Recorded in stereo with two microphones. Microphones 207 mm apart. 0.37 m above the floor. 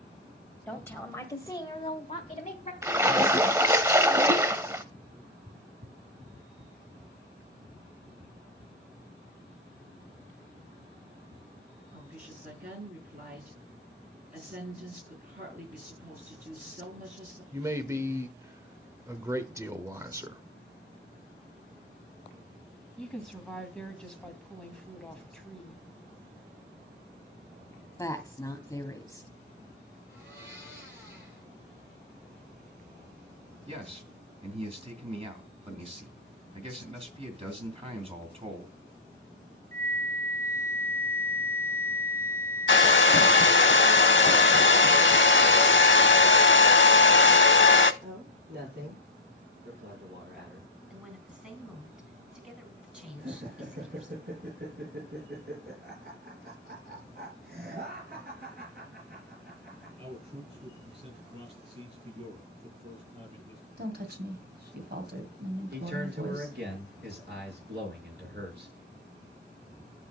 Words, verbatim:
Don't tell him I can sing or they'll want me to make records. Second replied, a sentence could hardly be supposed to do so much as the... You may be a great deal wiser. You can survive there just by pulling fruit off a tree. Facts, not theories. Yes, and he has taken me out. Let me see. I guess it must be a dozen times all told. Nothing, replied the water adder. And when at the same moment, together with the chain of scissors. Our troops would be sent across the seas to Europe for the first time in history. Don't touch me, she faltered. He turned to her again, his eyes glowing into hers.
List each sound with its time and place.
0.7 s a woman speaking: 5° left (ahead or behind), 2 m; by 2.7 s 30° left (ahead or behind), 1.6 m
2.8 s a splash: 15° right (ahead or behind), 0.6 m
5.1 s footsteps: 5° right (ahead or behind), 1.4 m; by 11.8 s 60° right (ahead or behind), 7.5 m
11.9 s a woman speaking: 45° right (ahead or behind), 5 m
17.5 s a man speaking: 15° right (ahead or behind), 0.8 m
23.0 s a woman speaking: 5° left (ahead or behind), 2.5 m
28.0 s a woman speaking: 15° left (ahead or behind), 2 m
30.1 s a blender: 50° right (ahead or behind), 6.5 m
33.7 s a man speaking: 30° right (ahead or behind), 2.5 m
39.7 s a flute: 40° right (ahead or behind), 1.5 m
42.7 s a hair dryer: 65° left (ahead or behind), 0.5 m
48.0 s a man speaking: 50° right (ahead or behind), 7.5 m
50.9 s a woman speaking: 5° right (ahead or behind), 3 m
53.2 s laughter: 55° right (ahead or behind), 4 m
60.0 s a man speaking: 35° right (ahead or behind), 6.5 m
63.8 s a woman speaking: 50° right (ahead or behind), 2.5 m
65.7 s a man speaking: 55° right (ahead or behind), 5 m